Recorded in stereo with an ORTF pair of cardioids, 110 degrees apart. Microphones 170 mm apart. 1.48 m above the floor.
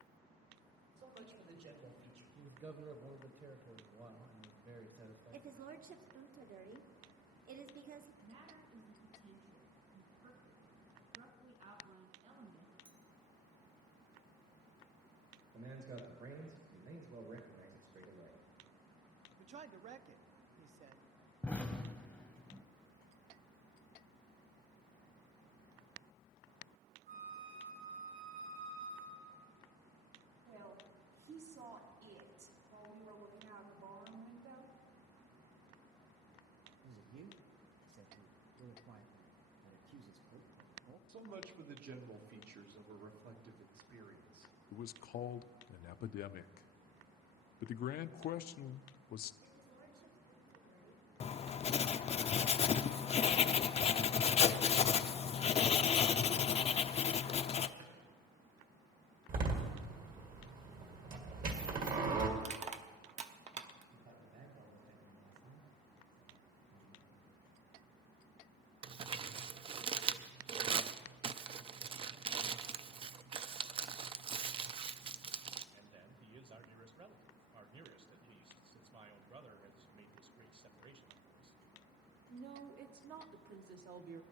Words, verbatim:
So much for the general feature. He was governor of one of the territories a while and was very satisfied. If his lordship's boots are dirty, it is because matter is the potential, imperfect, roughly outlined element. A man's got the brains, he may as well recognize it straight away. We tried to wreck it, he said. Well, he saw it while we were looking out the barn window. Was it you? Said he, really quiet, that accuses Hope. So much for the general features of a reflective experience. It was called an epidemic. But the grand question was...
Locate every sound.
1.0 s a man speaking: 60° right, 3.5 m; by 2.2 s 65° right, 4.5 m
2.4 s a man speaking: 35° right, 1.3 m
5.3 s a woman speaking: 55° right, 1.4 m
8.2 s a woman speaking: 40° right, 2 m
12.8 s a clink: 65° right, 2 m
15.5 s a man speaking: 50° right, 1.9 m
19.4 s a man speaking: 45° right, 0.7 m
21.4 s an explosion: 5° left, 0.9 m
27.1 s a flute: 60° right, 6 m
30.5 s a woman speaking: 70° right, 2.5 m
36.8 s a man speaking: 65° right, 1.0 m
41.1 s a man speaking: 60° right, 1.6 m
44.7 s a man speaking: 60° left, 0.5 m
49.4 s a woman speaking: 60° right, 3 m
51.2 s writing: 35° left, 0.5 m
57.8 s a drawer: 65° right, 4.5 m
59.3 s a door slam: 55° right, 2 m
62.4 s crushing: 40° right, 0.9 m
63.9 s a man speaking: 55° right, 6.5 m
68.8 s crumpling: 30° right, 0.5 m
75.7 s a man speaking: 35° right, 1.3 m
82.3 s a woman speaking: 60° right, 1.5 m